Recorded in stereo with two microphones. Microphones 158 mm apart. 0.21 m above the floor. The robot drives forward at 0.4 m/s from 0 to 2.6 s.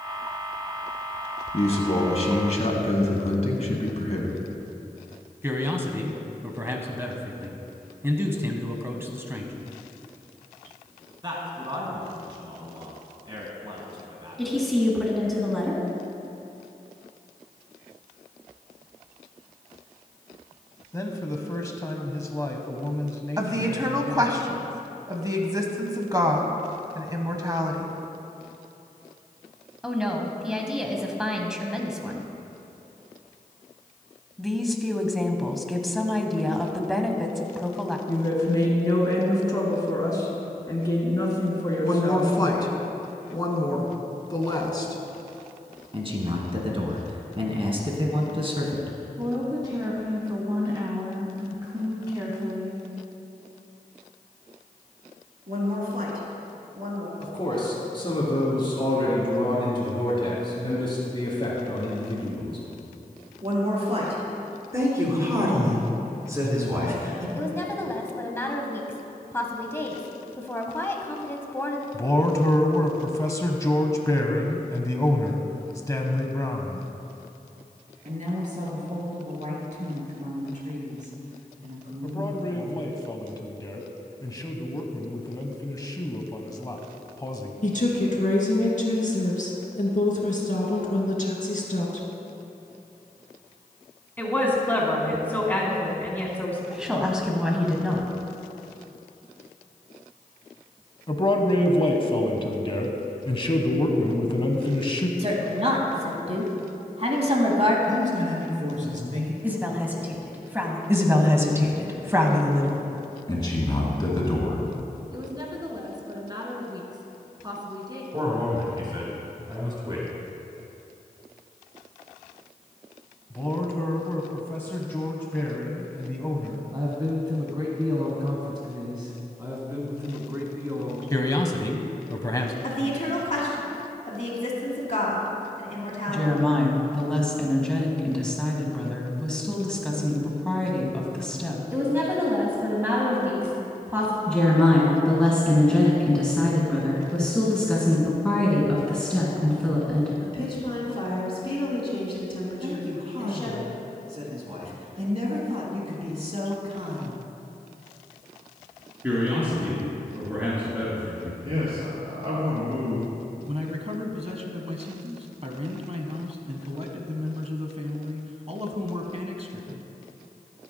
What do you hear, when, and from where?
1.5 s a man speaking: 40° left (ahead or behind), 1.7 m; by 4.5 s 45° left (ahead or behind), 1.6 m
5.4 s a man speaking: 15° right (ahead or behind), 1.2 m
11.2 s a man speaking: 30° right (ahead or behind), 2.0 m
14.4 s a woman speaking: centre (ahead or behind), 2 m
20.9 s a man speaking: 20° left (ahead or behind), 1.0 m
23.4 s a woman speaking: 25° right (ahead or behind), 1.1 m
29.8 s a woman speaking: 5° right (ahead or behind), 1.2 m
34.4 s a woman speaking: centre (ahead or behind), 1.0 m
38.1 s a woman speaking: 25° left (ahead or behind), 2.5 m
41.8 s a woman speaking: 25° left (ahead or behind), 1.8 m
45.9 s a man speaking: 35° right (ahead or behind), 1.9 m
49.2 s a woman speaking: 25° right (ahead or behind), 1.4 m
55.5 s a woman speaking: 65° right (ahead or behind), 3 m
57.2 s a man speaking: 35° left (ahead or behind), 3.5 m
63.4 s a woman speaking: 40° right (ahead or behind), 4 m
64.7 s a man speaking: 20° right (ahead or behind), 3.5 m
67.3 s a woman speaking: 15° left (ahead or behind), 1.1 m
71.9 s a man speaking: 20° left (ahead or behind), 1.0 m
78.0 s a woman speaking: 55° right (ahead or behind), 3 m
82.0 s a man speaking: 25° left (ahead or behind), 1.0 m
87.6 s a woman speaking: 55° left (ahead or behind), 2 m
94.2 s a woman speaking: 10° left (ahead or behind), 2 m
96.7 s a woman speaking: 5° right (ahead or behind), 1.1 m
101.1 s a man speaking: 35° left (ahead or behind), 1.2 m
105.2 s a woman speaking: 40° right (ahead or behind), 1.9 m
107.9 s a man speaking: 50° right (ahead or behind), 2.5 m
109.4 s a woman speaking: 10° right (ahead or behind), 1.6 m
110.9 s a woman speaking: 15° right (ahead or behind), 1.4 m
113.3 s a man speaking: 25° left (ahead or behind), 2 m
115.1 s a woman speaking: 25° right (ahead or behind), 2.0 m
118.1 s a man speaking: 30° right (ahead or behind), 3.5 m
123.3 s a man speaking: 15° left (ahead or behind), 1.2 m
126.7 s a man speaking: 30° right (ahead or behind), 1.2 m
129.4 s a man speaking: 20° right (ahead or behind), 2.5 m
131.1 s a man speaking: 20° left (ahead or behind), 1.0 m
132.6 s a woman speaking: 50° left (ahead or behind), 2.5 m
136.1 s a woman speaking: 5° left (ahead or behind), 1.5 m
141.7 s a woman speaking: 15° right (ahead or behind), 1.6 m
144.3 s a woman speaking: 5° left (ahead or behind), 2 m
150.2 s a woman speaking: 35° left (ahead or behind), 3 m
152.6 s a man speaking: 45° right (ahead or behind), 2.5 m
159.0 s a man speaking: 10° right (ahead or behind), 2.5 m
161.4 s a man speaking: 35° right (ahead or behind), 3 m
163.5 s a man speaking: 45° right (ahead or behind), 1.2 m